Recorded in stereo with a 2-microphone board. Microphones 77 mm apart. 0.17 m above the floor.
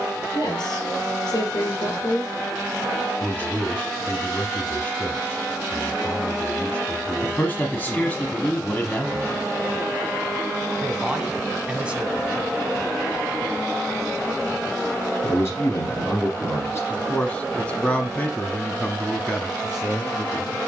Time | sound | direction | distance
0.3 | a woman speaking | 70° left (ahead or behind) | 3.5 m
3.2 | a man speaking | 20° left (ahead or behind) | 1.8 m
7.2 | a man speaking | 25° left (ahead or behind) | 1.4 m
10.8 | a man speaking | 15° right (ahead or behind) | 1.1 m
15.2 | a man speaking | 35° left (ahead or behind) | 3 m
16.9 | a man speaking | 20° left (ahead or behind) | 1.3 m
19.6 | a man speaking | 30° left (ahead or behind) | 2.5 m